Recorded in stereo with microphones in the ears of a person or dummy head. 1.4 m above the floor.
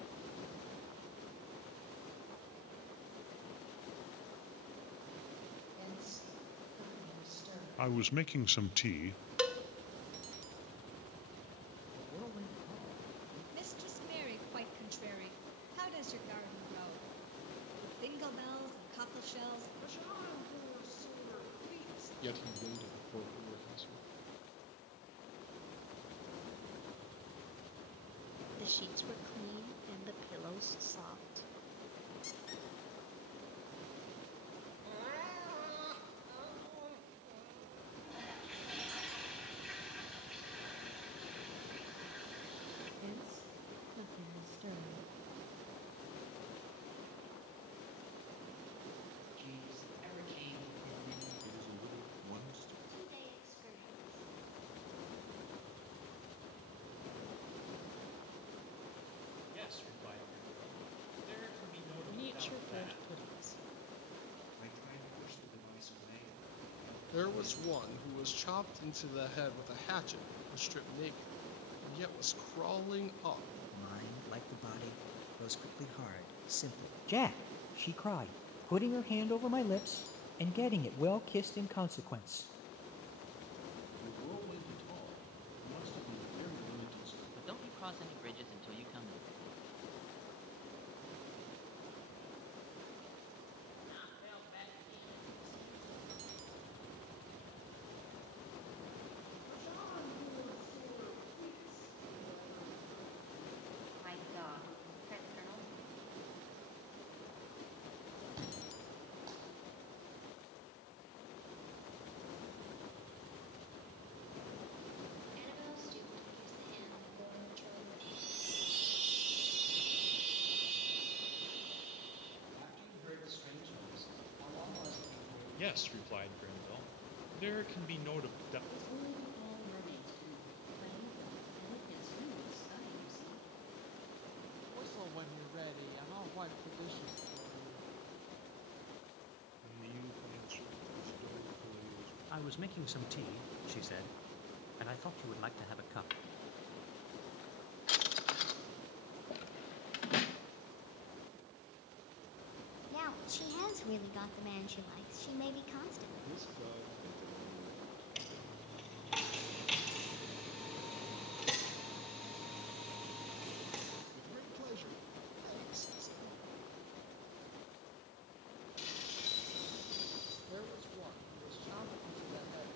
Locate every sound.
5.8 s a woman speaking: 25° right (ahead or behind), 6 m
7.8 s a man speaking: 65° left (ahead or behind), 0.5 m
9.4 s a cowbell: 5° right (ahead or behind), 0.9 m
11.9 s a man speaking: 10° right (ahead or behind), 1.7 m
13.5 s a woman speaking: 55° right (ahead or behind), 1.6 m
19.8 s a woman speaking: 70° left (ahead or behind), 3.5 m
22.2 s a man speaking: 30° left (ahead or behind), 1.5 m
28.6 s a woman speaking: 10° right (ahead or behind), 0.7 m
32.2 s a squeak: 60° left (ahead or behind), 1.3 m
34.8 s crying: 45° right (ahead or behind), 1.5 m
38.0 s a toilet flushing: 5° right (ahead or behind), 2.5 m
43.0 s a woman speaking: 35° right (ahead or behind), 1.0 m
49.4 s a man speaking: 45° right (ahead or behind), 5 m
51.4 s a man speaking: 60° right (ahead or behind), 1.4 m
52.9 s a woman speaking: 15° right (ahead or behind), 3.5 m
59.5 s a man speaking: 5° right (ahead or behind), 5.5 m
62.1 s a woman speaking: 45° left (ahead or behind), 1.4 m
64.6 s a man speaking: 70° left (ahead or behind), 3 m
67.1 s a man speaking: 75° left (ahead or behind), 0.8 m
73.7 s a man speaking: 70° left (ahead or behind), 1.1 m
77.1 s a man speaking: 15° left (ahead or behind), 0.5 m
83.9 s a man speaking: 30° left (ahead or behind), 3 m
87.4 s a man speaking: 10° right (ahead or behind), 1.1 m
93.8 s a woman speaking: 70° left (ahead or behind), 6 m
99.5 s a woman speaking: 50° left (ahead or behind), 3 m
104.0 s a woman speaking: 10° right (ahead or behind), 3 m
108.4 s an explosion: 20° right (ahead or behind), 10 m
115.4 s a woman speaking: 45° right (ahead or behind), 5 m
118.0 s a chime: 35° right (ahead or behind), 3 m
122.5 s a man speaking: 25° right (ahead or behind), 9.5 m
125.6 s a man speaking: 50° left (ahead or behind), 1.4 m
128.7 s a woman speaking: 55° left (ahead or behind), 3 m
134.7 s a woman speaking: 30° right (ahead or behind), 0.9 m
139.6 s a man speaking: 55° right (ahead or behind), 0.8 m
142.3 s a man speaking: 60° left (ahead or behind), 0.9 m
146.1 s a drawer: 35° left (ahead or behind), 0.7 m
152.9 s a woman speaking: 65° left (ahead or behind), 1.5 m
156.2 s a man speaking: 35° right (ahead or behind), 1.2 m
158.2 s a dropped coin: 5° right (ahead or behind), 1.7 m
164.1 s a man speaking: 60° right (ahead or behind), 1.5 m
168.8 s dishes clattering: 40° left (ahead or behind), 3 m
170.5 s a man speaking: 25° right (ahead or behind), 1.9 m